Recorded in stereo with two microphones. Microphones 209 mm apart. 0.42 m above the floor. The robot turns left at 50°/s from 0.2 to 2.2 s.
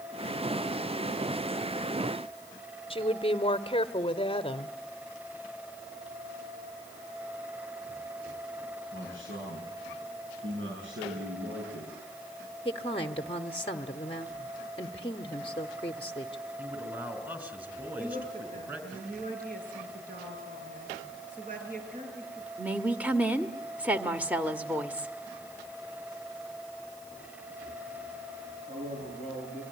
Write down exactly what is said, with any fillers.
She would be more careful with Adam. My son, do not say you like it. He climbed upon the summit of the mountain and pinned himself grievously to He would allow us as boys to correct him. May we come in? Said Marcella's voice.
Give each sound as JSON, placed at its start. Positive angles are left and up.
{"t": 2.9, "sound": "a woman speaking", "side_deg": 25, "distance_m": 1.1}
{"t": 8.9, "sound": "a man speaking", "side_deg": -70, "distance_m": 6.5}
{"t": 12.7, "sound": "a woman speaking", "side_deg": 25, "distance_m": 1.0}
{"t": 16.6, "sound": "a man speaking", "side_deg": -5, "distance_m": 4.5}
{"t": 18.0, "sound": "a woman speaking", "side_deg": -40, "distance_m": 7.5}
{"t": 22.6, "sound": "a woman speaking", "side_deg": -5, "distance_m": 1.5}
{"t": 28.7, "sound": "a man speaking", "side_deg": -40, "distance_m": 9.5}